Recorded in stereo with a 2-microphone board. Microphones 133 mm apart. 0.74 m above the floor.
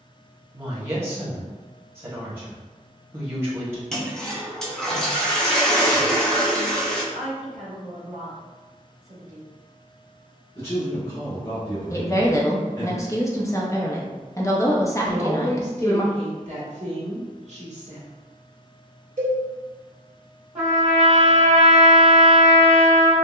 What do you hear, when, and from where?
0.5 s a woman speaking: 15° right (ahead or behind), 1.3 m
3.9 s a toilet flushing: 5° left (ahead or behind), 0.8 m
7.1 s a woman speaking: 75° right (ahead or behind), 1.8 m
10.6 s a man speaking: 35° left (ahead or behind), 1.9 m
11.9 s a woman speaking: 20° left (ahead or behind), 0.6 m
15.0 s a woman speaking: 55° right (ahead or behind), 1.8 m
19.2 s a cowbell: 75° right (ahead or behind), 1.7 m
20.6 s a trumpet: 50° right (ahead or behind), 1.6 m